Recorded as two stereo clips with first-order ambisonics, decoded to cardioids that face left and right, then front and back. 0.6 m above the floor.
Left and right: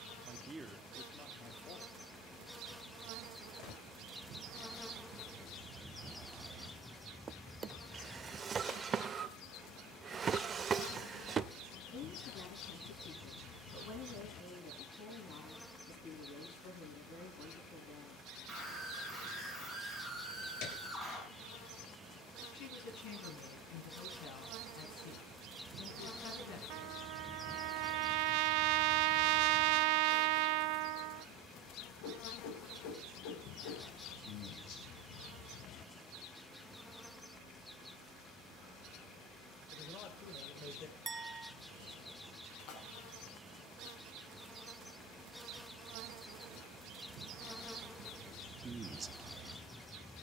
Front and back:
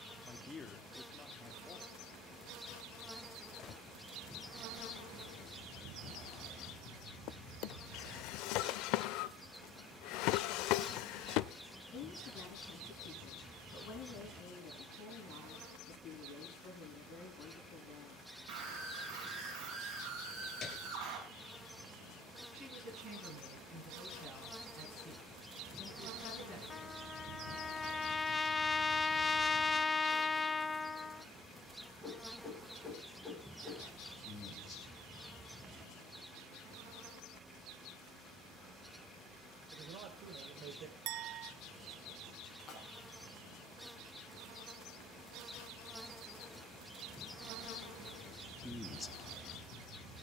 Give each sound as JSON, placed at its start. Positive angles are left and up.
{"t": 0.2, "sound": "a man speaking", "azimuth_deg": -65, "distance_m": 1.2}
{"t": 3.6, "sound": "a gunshot", "azimuth_deg": 50, "distance_m": 0.8}
{"t": 7.3, "sound": "a drawer", "azimuth_deg": -25, "distance_m": 0.5}
{"t": 11.9, "sound": "a woman speaking", "azimuth_deg": 50, "distance_m": 6.5}
{"t": 18.5, "sound": "a scream", "azimuth_deg": 155, "distance_m": 5.0}
{"t": 20.6, "sound": "a piano", "azimuth_deg": 60, "distance_m": 2.5}
{"t": 22.5, "sound": "a woman speaking", "azimuth_deg": 100, "distance_m": 5.0}
{"t": 26.7, "sound": "a trumpet", "azimuth_deg": -75, "distance_m": 0.5}
{"t": 32.0, "sound": "a whoosh", "azimuth_deg": 80, "distance_m": 2.5}
{"t": 34.2, "sound": "a man speaking", "azimuth_deg": 95, "distance_m": 9.5}
{"t": 39.7, "sound": "a man speaking", "azimuth_deg": 145, "distance_m": 2.0}
{"t": 41.1, "sound": "a clink", "azimuth_deg": -155, "distance_m": 0.7}
{"t": 42.6, "sound": "a splash", "azimuth_deg": 65, "distance_m": 6.0}
{"t": 48.6, "sound": "a man speaking", "azimuth_deg": -70, "distance_m": 0.6}